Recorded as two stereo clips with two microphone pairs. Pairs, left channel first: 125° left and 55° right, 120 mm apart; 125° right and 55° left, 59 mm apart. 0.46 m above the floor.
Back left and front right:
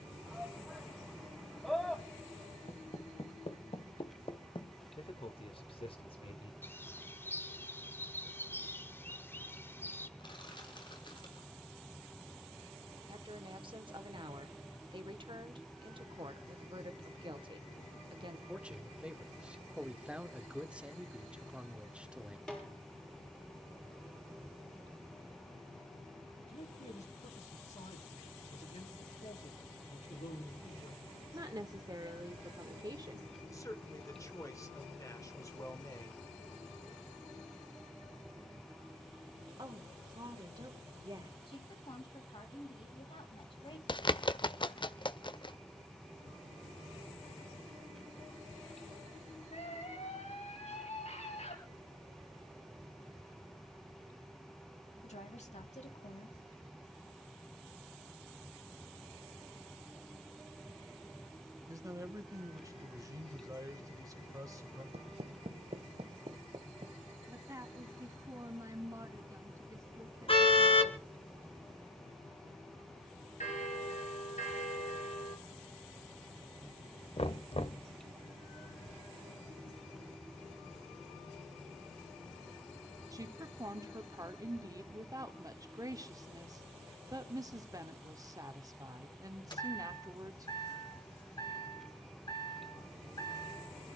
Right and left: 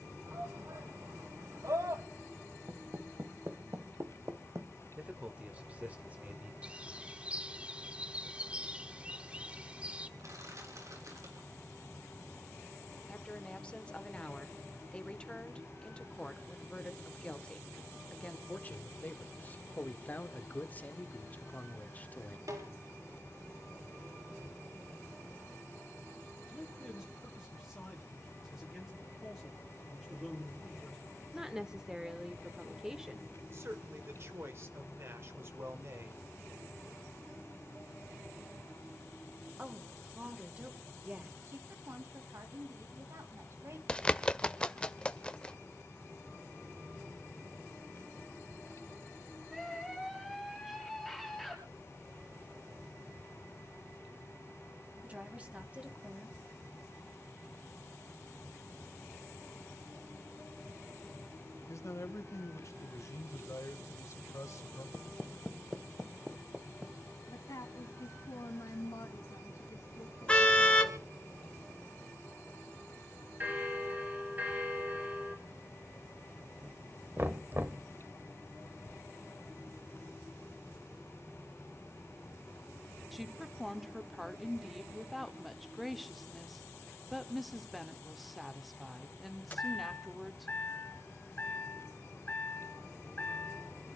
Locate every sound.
0.3 s a shout: 30° left, 3.5 m; by 2.0 s 40° left, 3 m
2.7 s footsteps: 100° left, 2.5 m; by 4.7 s 85° left, 1.4 m
5.0 s a man speaking: 115° left, 1.4 m
6.6 s a bird: 95° left, 0.8 m
10.2 s crushing: 80° left, 6.5 m
13.1 s a woman speaking: 60° right, 1.7 m
18.5 s a man speaking: 130° right, 1.2 m
22.5 s a snare drum: 40° left, 8 m
26.5 s a man speaking: 140° left, 8 m
31.3 s a woman speaking: 15° right, 1.0 m
33.5 s a man speaking: 75° left, 1.9 m
39.6 s a woman speaking: 5° right, 2.5 m
41.5 s a woman speaking: 85° left, 3.5 m
43.9 s a bird: 165° left, 0.8 m
49.5 s a scream: 145° left, 8 m
55.0 s a woman speaking: 125° left, 3 m
61.7 s a man speaking: 110° right, 2.5 m
64.9 s footsteps: 60° right, 0.8 m; by 67.0 s 5° right, 1.4 m
67.3 s a woman speaking: 120° right, 3.5 m
70.3 s a car horn: 165° left, 2.5 m
73.4 s a bell: 120° left, 3 m
77.2 s knocking: 105° left, 1.2 m
83.1 s a woman speaking: 30° right, 1.3 m
89.5 s a chime: 175° left, 3.5 m